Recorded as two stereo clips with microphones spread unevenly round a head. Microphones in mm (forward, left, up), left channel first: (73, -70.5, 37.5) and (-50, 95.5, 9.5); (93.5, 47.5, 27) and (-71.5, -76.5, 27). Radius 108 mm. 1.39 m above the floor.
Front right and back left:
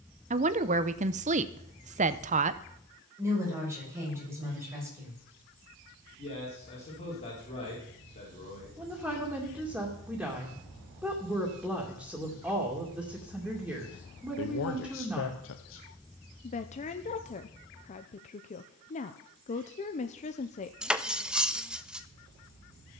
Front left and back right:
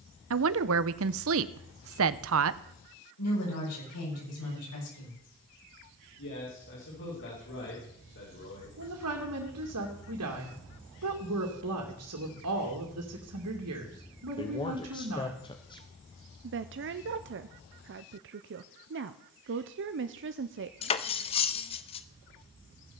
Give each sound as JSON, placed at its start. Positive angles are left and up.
{"t": 0.3, "sound": "a woman speaking", "azimuth_deg": -175, "distance_m": 0.7}
{"t": 3.2, "sound": "a woman speaking", "azimuth_deg": 50, "distance_m": 7.0}
{"t": 6.2, "sound": "a man speaking", "azimuth_deg": 10, "distance_m": 4.5}
{"t": 8.8, "sound": "a woman speaking", "azimuth_deg": -150, "distance_m": 2.5}
{"t": 14.4, "sound": "a man speaking", "azimuth_deg": -30, "distance_m": 1.0}
{"t": 16.4, "sound": "a woman speaking", "azimuth_deg": -115, "distance_m": 0.6}
{"t": 20.8, "sound": "cutlery clinking", "azimuth_deg": 30, "distance_m": 0.5}